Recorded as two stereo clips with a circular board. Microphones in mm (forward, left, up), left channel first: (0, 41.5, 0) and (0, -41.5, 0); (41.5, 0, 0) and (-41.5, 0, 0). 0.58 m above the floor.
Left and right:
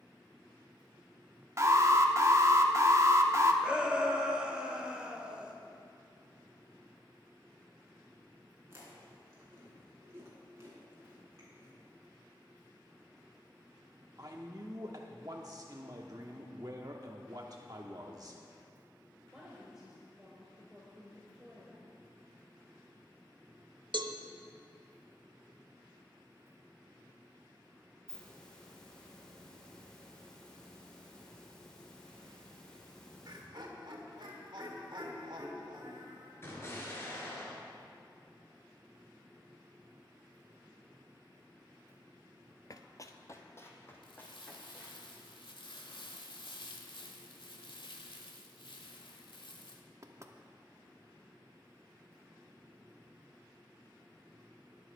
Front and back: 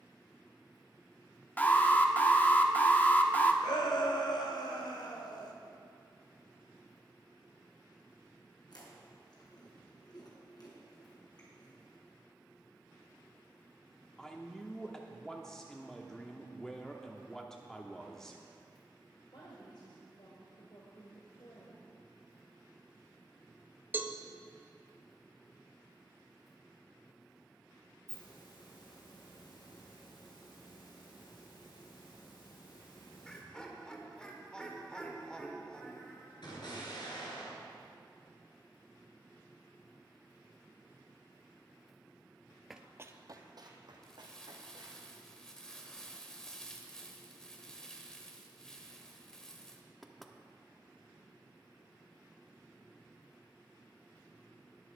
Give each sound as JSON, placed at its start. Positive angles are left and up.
{"t": 1.6, "sound": "an alarm", "azimuth_deg": -60, "distance_m": 0.8}
{"t": 3.6, "sound": "a shout", "azimuth_deg": -15, "distance_m": 2.0}
{"t": 8.7, "sound": "chewing", "azimuth_deg": -35, "distance_m": 3.0}
{"t": 14.2, "sound": "a man speaking", "azimuth_deg": -80, "distance_m": 0.8}
{"t": 19.3, "sound": "a woman speaking", "azimuth_deg": -10, "distance_m": 2.0}
{"t": 23.9, "sound": "a cowbell", "azimuth_deg": -115, "distance_m": 0.8}
{"t": 28.1, "sound": "a hiss", "azimuth_deg": 10, "distance_m": 2.0}
{"t": 33.2, "sound": "laughter", "azimuth_deg": -80, "distance_m": 1.4}
{"t": 36.4, "sound": "an explosion", "azimuth_deg": 30, "distance_m": 3.0}
{"t": 42.7, "sound": "running footsteps", "azimuth_deg": 90, "distance_m": 0.7}
{"t": 44.0, "sound": "crumpling", "azimuth_deg": 80, "distance_m": 1.2}
{"t": 50.0, "sound": "knocking", "azimuth_deg": -85, "distance_m": 0.8}